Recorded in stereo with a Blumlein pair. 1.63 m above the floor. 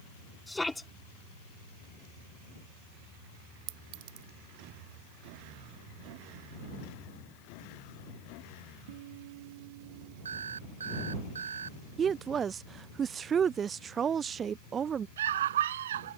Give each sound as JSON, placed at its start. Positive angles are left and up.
{"t": 0.5, "sound": "a shout", "azimuth_deg": 5}
{"t": 3.7, "sound": "a clink", "azimuth_deg": -40}
{"t": 8.9, "sound": "a guitar", "azimuth_deg": -55}
{"t": 10.2, "sound": "an alarm clock", "azimuth_deg": -70}
{"t": 12.0, "sound": "a woman speaking", "azimuth_deg": -25}
{"t": 15.2, "sound": "a scream", "azimuth_deg": -60}